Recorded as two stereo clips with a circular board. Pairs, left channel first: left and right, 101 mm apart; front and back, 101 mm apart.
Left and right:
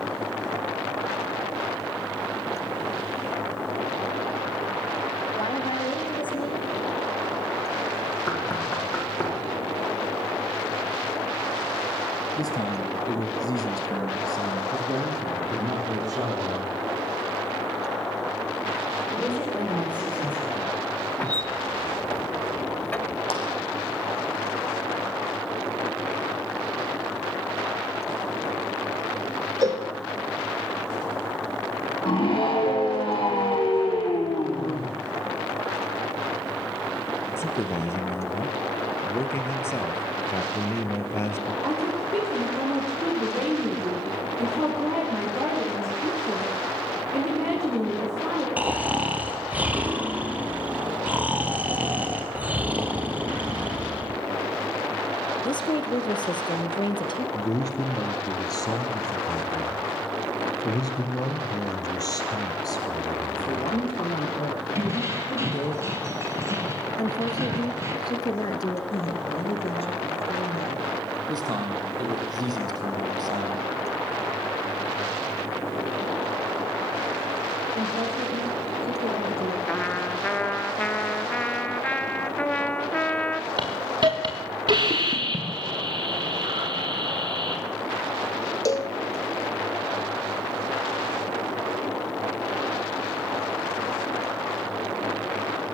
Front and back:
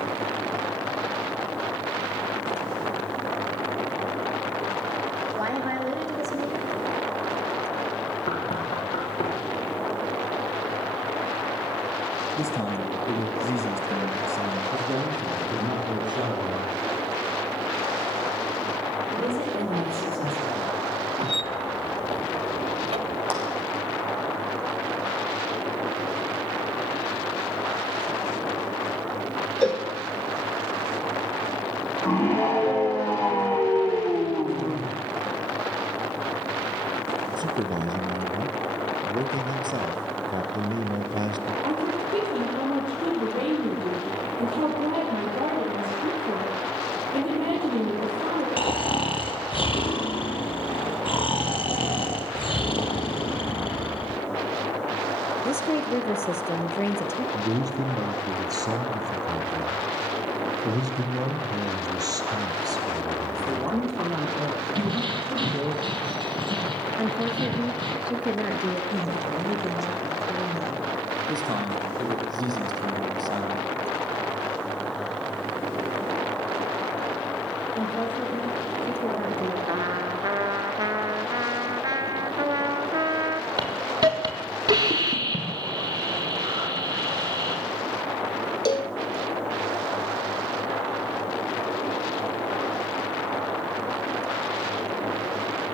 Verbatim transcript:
This time, it was Zizi's turn to sign. But Veronica did not hear the shot of it. Was it only Susan's Supervising the movement, working himself, Captain Nemo faster. This great river system drains a tank. Wisdom Doctor with some difficulty. For his benign hands were stamps by the way. For one time, unfortunately, we could not do it in This time, it was Zizi's turn to be silent. Unfortunately, we could not do it.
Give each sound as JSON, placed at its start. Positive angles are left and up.
{"t": 5.3, "sound": "a woman speaking", "azimuth_deg": 125, "distance_m": 6.0}
{"t": 8.3, "sound": "knocking", "azimuth_deg": 15, "distance_m": 8.0}
{"t": 12.4, "sound": "a man speaking", "azimuth_deg": 55, "distance_m": 2.0}
{"t": 14.7, "sound": "a man speaking", "azimuth_deg": -140, "distance_m": 7.0}
{"t": 19.1, "sound": "a woman speaking", "azimuth_deg": -165, "distance_m": 8.0}
{"t": 21.2, "sound": "a squeak", "azimuth_deg": 165, "distance_m": 0.5}
{"t": 23.3, "sound": "a clap", "azimuth_deg": 110, "distance_m": 5.5}
{"t": 29.6, "sound": "a cowbell", "azimuth_deg": -75, "distance_m": 1.6}
{"t": 32.0, "sound": "a scream", "azimuth_deg": 65, "distance_m": 5.0}
{"t": 37.4, "sound": "a man speaking", "azimuth_deg": 150, "distance_m": 2.0}
{"t": 41.6, "sound": "a woman speaking", "azimuth_deg": -150, "distance_m": 6.5}
{"t": 48.6, "sound": "snoring", "azimuth_deg": -15, "distance_m": 2.5}
{"t": 55.4, "sound": "a woman speaking", "azimuth_deg": 60, "distance_m": 2.0}
{"t": 57.3, "sound": "a man speaking", "azimuth_deg": 135, "distance_m": 3.0}
{"t": 63.3, "sound": "a woman speaking", "azimuth_deg": 115, "distance_m": 5.0}
{"t": 64.8, "sound": "keys jangling", "azimuth_deg": -150, "distance_m": 3.0}
{"t": 67.0, "sound": "a woman speaking", "azimuth_deg": 105, "distance_m": 2.0}
{"t": 68.9, "sound": "a woman speaking", "azimuth_deg": 90, "distance_m": 4.5}
{"t": 71.3, "sound": "a man speaking", "azimuth_deg": -135, "distance_m": 4.5}
{"t": 77.8, "sound": "a woman speaking", "azimuth_deg": -70, "distance_m": 6.5}
{"t": 79.7, "sound": "a trumpet", "azimuth_deg": 160, "distance_m": 0.9}
{"t": 83.6, "sound": "a hiss", "azimuth_deg": -130, "distance_m": 3.5}
{"t": 88.7, "sound": "a cowbell", "azimuth_deg": 40, "distance_m": 0.8}